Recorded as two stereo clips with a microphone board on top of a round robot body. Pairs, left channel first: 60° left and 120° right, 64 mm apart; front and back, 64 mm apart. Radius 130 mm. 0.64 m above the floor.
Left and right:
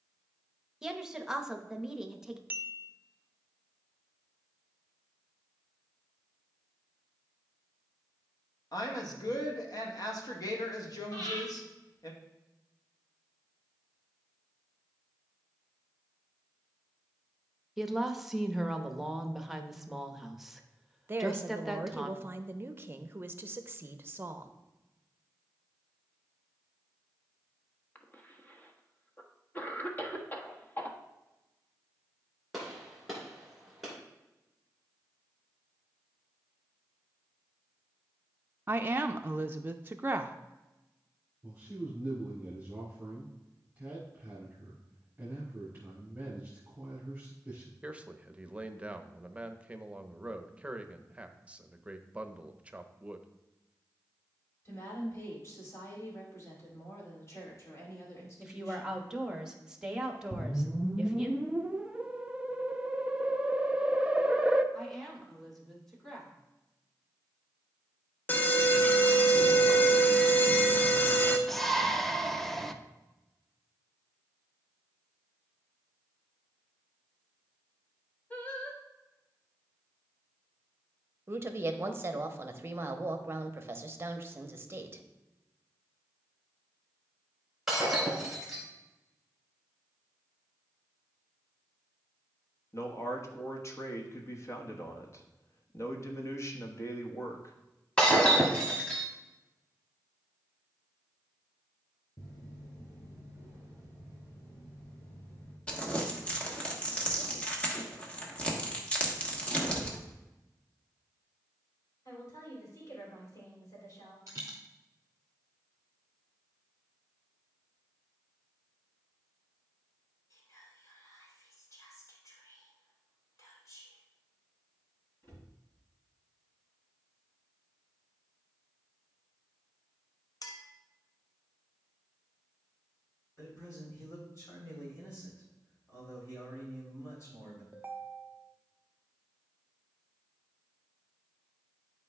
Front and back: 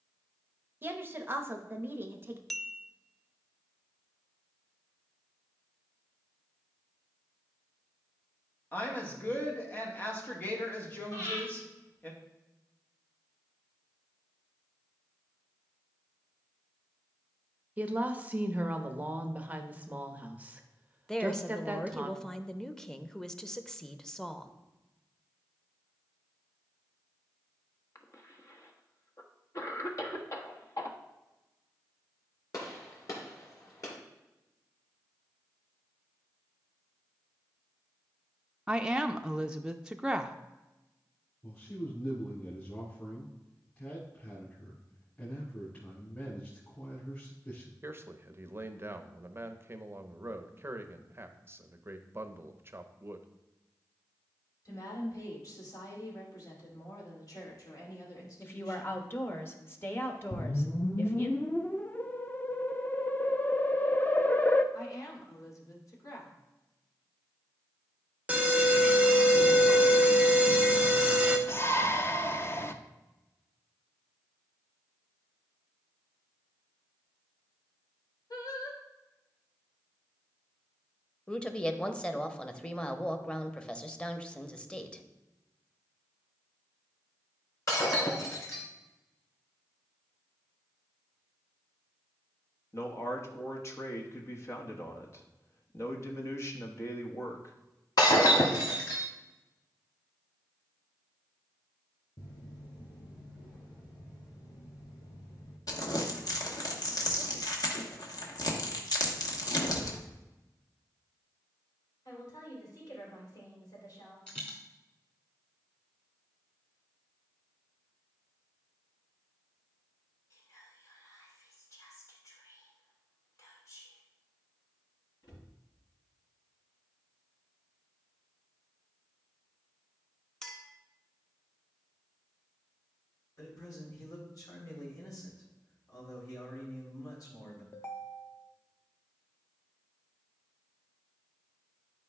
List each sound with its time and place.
0.8 s a woman speaking: 165° left, 1.0 m
2.5 s a bell: 85° right, 0.5 m
8.7 s a woman speaking: 55° left, 1.5 m
11.1 s breathing: 35° left, 3 m
17.8 s a woman speaking: 155° left, 1.0 m
21.1 s a woman speaking: 80° right, 0.8 m
27.9 s a cough: 10° left, 1.3 m
32.5 s a gunshot: 35° right, 2 m
38.7 s a woman speaking: 115° right, 0.5 m
41.4 s a man speaking: 55° right, 2.5 m
47.8 s a man speaking: straight behind, 0.8 m
54.6 s a woman speaking: 15° left, 2.5 m
58.4 s a woman speaking: 45° right, 1.3 m
60.3 s a whoosh: 55° right, 0.7 m
64.7 s a woman speaking: 30° right, 2 m
68.3 s an alarm: 110° left, 0.9 m
71.5 s a shout: 25° right, 0.8 m
78.3 s singing: 5° right, 1.4 m
81.3 s a woman speaking: 75° right, 0.9 m
87.7 s breaking glass: 35° right, 2.5 m
92.7 s a man speaking: 30° left, 1.3 m
98.0 s breaking glass: 20° right, 0.7 m
102.2 s footsteps: 15° left, 0.7 m; by 105.6 s 5° right, 4 m
105.7 s crumpling: 10° right, 1.3 m
112.0 s a woman speaking: 25° left, 3.5 m
114.3 s a dropped coin: 75° right, 0.6 m
120.3 s whispering: 30° left, 3 m
125.2 s a cupboard door: 10° left, 3.5 m
130.4 s a clink: 80° left, 0.9 m
133.4 s a man speaking: 15° left, 3 m
137.7 s a ringtone: 55° right, 0.5 m